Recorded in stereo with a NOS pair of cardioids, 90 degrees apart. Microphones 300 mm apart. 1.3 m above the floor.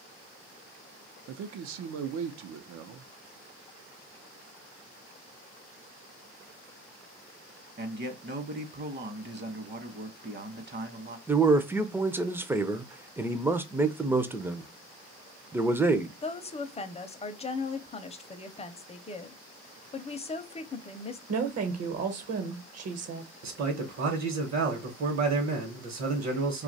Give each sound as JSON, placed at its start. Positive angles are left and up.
{"t": 1.3, "sound": "a man speaking", "azimuth_deg": -70, "distance_m": 0.7}
{"t": 7.8, "sound": "a man speaking", "azimuth_deg": -35, "distance_m": 1.0}
{"t": 11.3, "sound": "a man speaking", "azimuth_deg": -5, "distance_m": 0.5}
{"t": 16.2, "sound": "a woman speaking", "azimuth_deg": 20, "distance_m": 0.6}
{"t": 21.3, "sound": "a woman speaking", "azimuth_deg": -55, "distance_m": 1.2}
{"t": 23.4, "sound": "a man speaking", "azimuth_deg": -50, "distance_m": 1.2}